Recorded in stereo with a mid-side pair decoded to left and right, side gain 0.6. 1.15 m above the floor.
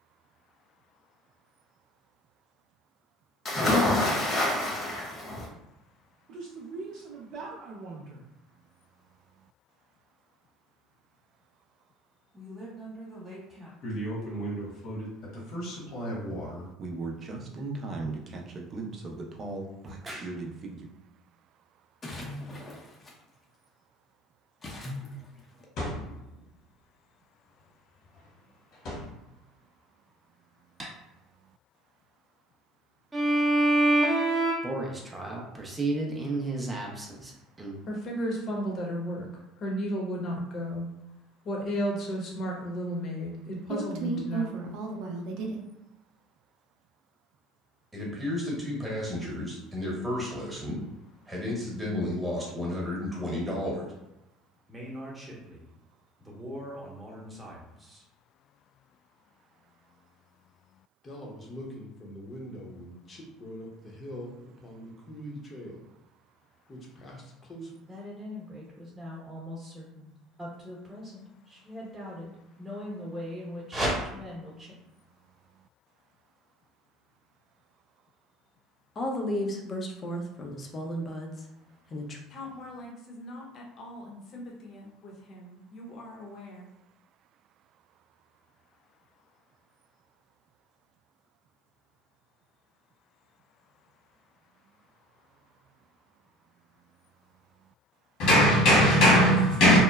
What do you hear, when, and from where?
3.5 s a splash: 40° left, 0.9 m
6.3 s a woman speaking: 60° right, 0.6 m
12.3 s a woman speaking: 15° right, 1.2 m
13.8 s a man speaking: 60° left, 1.1 m
15.2 s a man speaking: 70° left, 1.1 m
16.8 s a man speaking: 35° right, 0.5 m
19.8 s a crack: 15° right, 0.8 m
22.0 s a splash: 30° left, 0.6 m
25.8 s a thud: 65° left, 1.2 m
30.8 s tapping: 15° right, 1.3 m
33.1 s a violin: 10° right, 0.7 m
34.6 s a man speaking: 20° right, 0.5 m
37.9 s a woman speaking: 50° left, 0.8 m
43.7 s a woman speaking: 70° right, 0.5 m
47.9 s a man speaking: 10° right, 1.1 m
54.7 s a man speaking: 15° right, 0.9 m
61.0 s a man speaking: 35° left, 0.7 m
67.9 s a woman speaking: 10° right, 0.9 m
73.7 s a whoosh: 15° right, 1.2 m
79.0 s a woman speaking: 35° left, 0.5 m
82.3 s a woman speaking: 50° left, 0.8 m
98.2 s hammering: 70° left, 1.2 m